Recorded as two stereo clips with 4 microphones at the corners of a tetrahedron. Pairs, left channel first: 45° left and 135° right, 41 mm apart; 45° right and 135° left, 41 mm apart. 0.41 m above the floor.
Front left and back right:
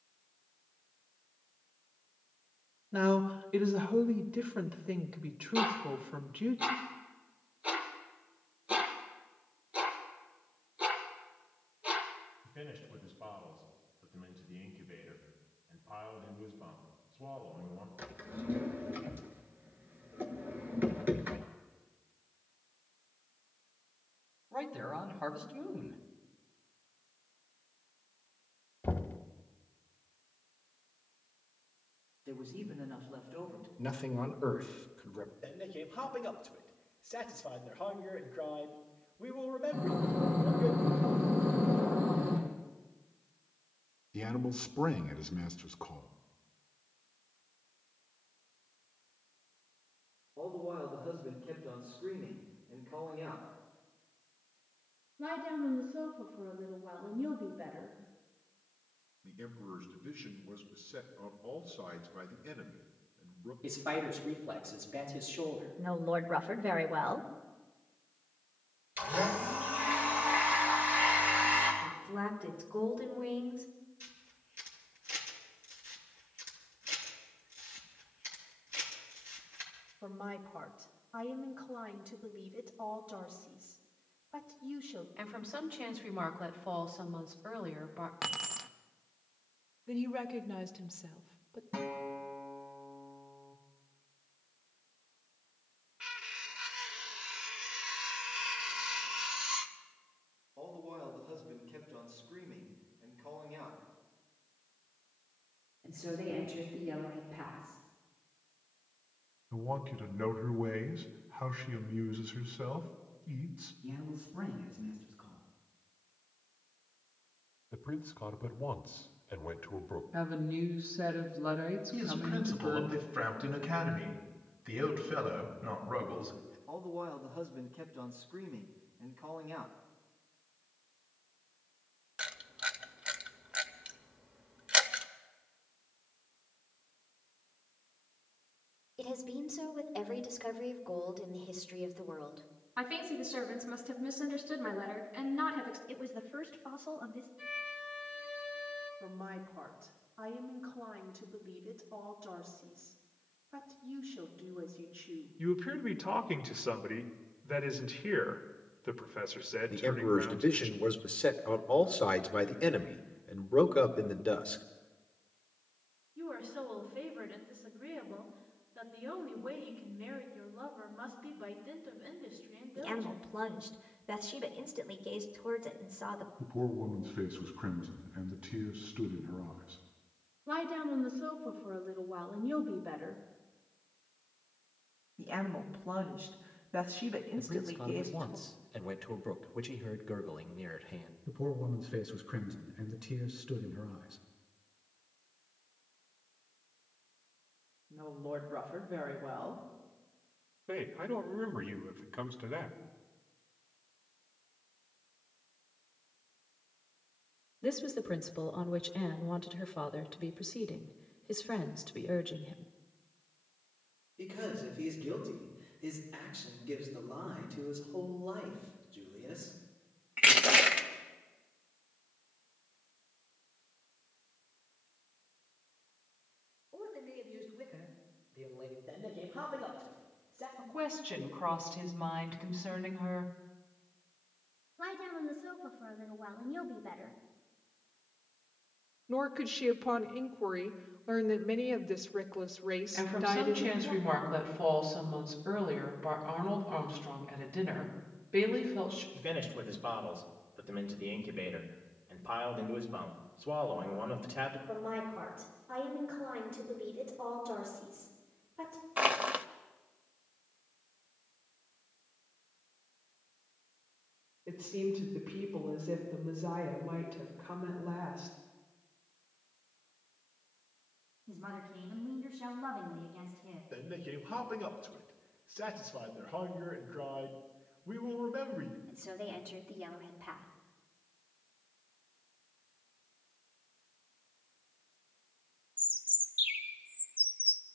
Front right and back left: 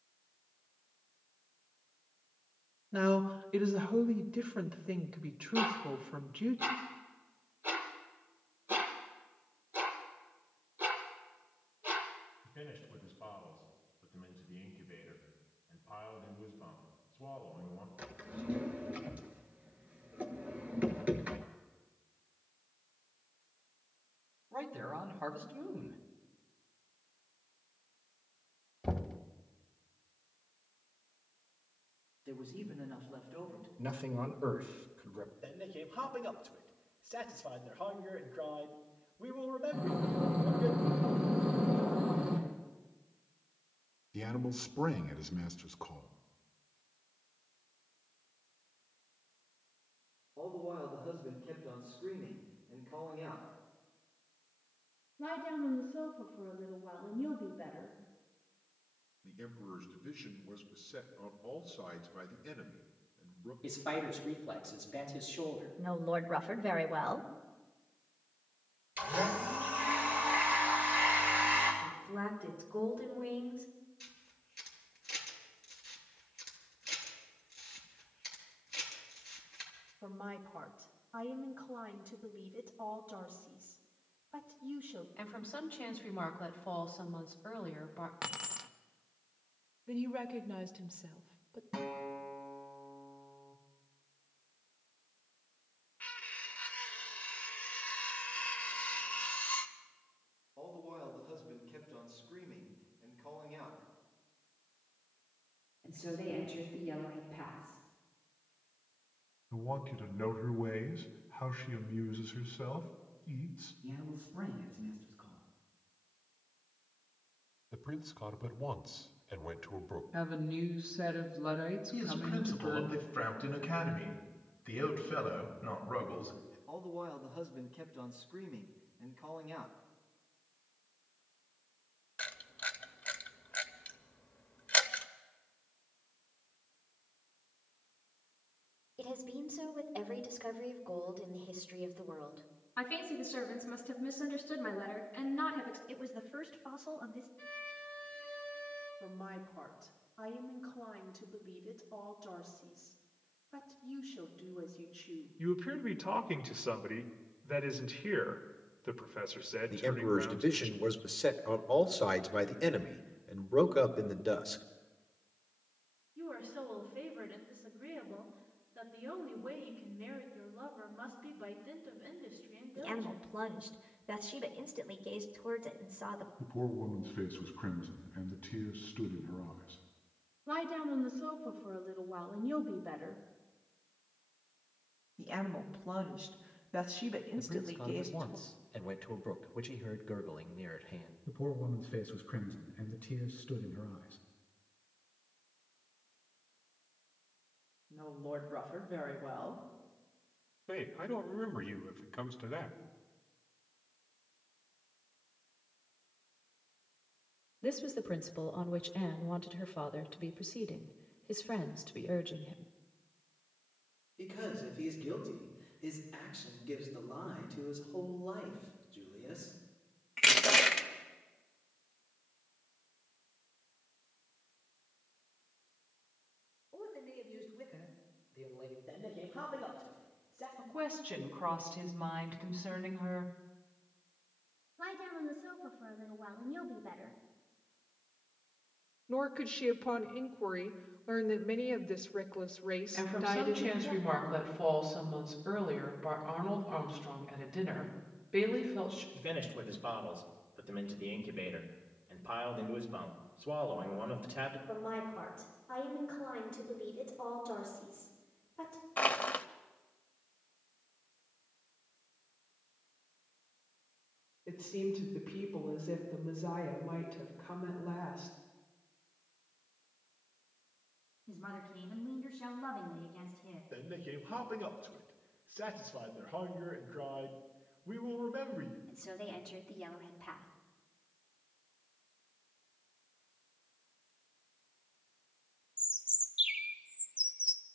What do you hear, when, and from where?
2.9 s a woman speaking: straight behind, 1.3 m
5.5 s ticking: 165° left, 4 m
12.4 s a man speaking: 95° right, 3 m
18.0 s a drawer: 175° right, 1.4 m
24.5 s a man speaking: 160° left, 2.0 m
28.8 s knocking: 30° left, 0.9 m
32.2 s a man speaking: 170° right, 5.5 m
33.8 s a man speaking: 135° left, 1.2 m
35.4 s a man speaking: 130° left, 1.8 m
39.7 s breathing: 160° right, 4.5 m
44.1 s a man speaking: 25° left, 0.8 m
50.4 s a man speaking: 170° right, 6.5 m
55.2 s a woman speaking: 90° right, 6.5 m
59.2 s a man speaking: 135° right, 3 m
63.6 s a man speaking: 125° right, 6 m
65.8 s a woman speaking: 155° right, 1.4 m
69.0 s a blender: 175° right, 7.5 m
71.8 s a woman speaking: straight behind, 5 m
74.0 s a camera shutter: 130° right, 4 m
80.0 s a woman speaking: 170° left, 1.8 m
85.2 s a woman speaking: 90° right, 2.5 m
88.2 s keys jangling: 155° left, 0.7 m
89.9 s a woman speaking: 160° left, 1.0 m
91.7 s a guitar: 155° right, 2.5 m
96.0 s cutlery clinking: 75° right, 0.9 m
100.6 s a man speaking: 140° right, 8 m
105.8 s a woman speaking: 120° right, 6 m
109.5 s a man speaking: 95° right, 1.9 m
113.8 s a man speaking: 175° left, 5 m
117.7 s a man speaking: 55° left, 1.1 m
120.1 s a woman speaking: 160° right, 2.5 m
121.9 s a man speaking: 95° right, 3.5 m
126.7 s a man speaking: 160° right, 2.5 m
132.2 s a camera shutter: 80° right, 0.6 m
139.0 s a woman speaking: 150° left, 1.6 m
142.8 s a woman speaking: 90° right, 4 m
145.9 s a woman speaking: 160° right, 2.5 m
147.4 s a violin: 90° right, 4.5 m
149.0 s a woman speaking: 125° right, 5 m
155.4 s a man speaking: 175° left, 1.1 m
159.7 s a man speaking: 35° left, 0.9 m
166.2 s a woman speaking: straight behind, 4.5 m
172.8 s a woman speaking: 170° left, 1.7 m
176.4 s a man speaking: 85° right, 3 m
180.5 s a woman speaking: 175° right, 2 m
185.2 s a woman speaking: 160° right, 3 m
187.4 s a man speaking: 40° right, 1.2 m
191.3 s a man speaking: 65° right, 1.9 m
197.9 s a woman speaking: 130° right, 5 m
200.7 s a man speaking: 120° right, 1.4 m
207.6 s a woman speaking: 25° right, 1.0 m
214.2 s a man speaking: 125° right, 9.5 m
220.2 s crushing: 130° right, 1.3 m
226.7 s a man speaking: 115° right, 8 m
228.9 s a man speaking: 140° right, 6 m
230.6 s a woman speaking: straight behind, 3 m
234.8 s a woman speaking: 175° right, 2.5 m
239.1 s a woman speaking: 55° right, 0.9 m
242.9 s a woman speaking: 150° right, 7.5 m
249.1 s a man speaking: 175° right, 4 m
254.7 s a woman speaking: 115° right, 9.5 m
259.0 s crushing: 90° right, 0.6 m
264.5 s a woman speaking: 110° right, 8.5 m
271.3 s a woman speaking: 115° right, 3 m
273.7 s a man speaking: straight behind, 4.5 m
278.9 s a woman speaking: 120° right, 3 m
285.8 s a bird: 165° right, 0.6 m